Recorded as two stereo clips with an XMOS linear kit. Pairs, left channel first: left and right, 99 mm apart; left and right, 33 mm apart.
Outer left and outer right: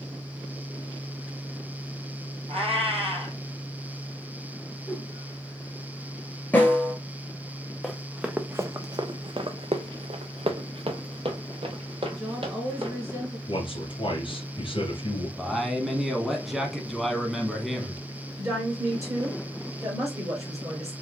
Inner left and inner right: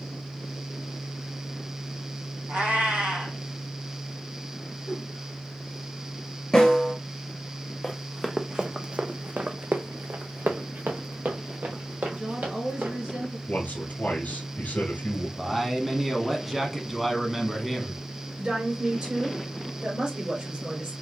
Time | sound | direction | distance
2.5 | a cat meowing | 75° right (ahead or behind) | 2.5 m
4.9 | a whoosh | 20° left (ahead or behind) | 0.7 m
6.5 | a snare drum | 15° left (ahead or behind) | 1.4 m
7.8 | running footsteps | centre (ahead or behind) | 1.0 m
12.2 | a woman speaking | 20° right (ahead or behind) | 3 m
13.5 | a man speaking | 55° left (ahead or behind) | 1.8 m
15.4 | a man speaking | centre (ahead or behind) | 1.1 m
18.4 | a woman speaking | 30° right (ahead or behind) | 3 m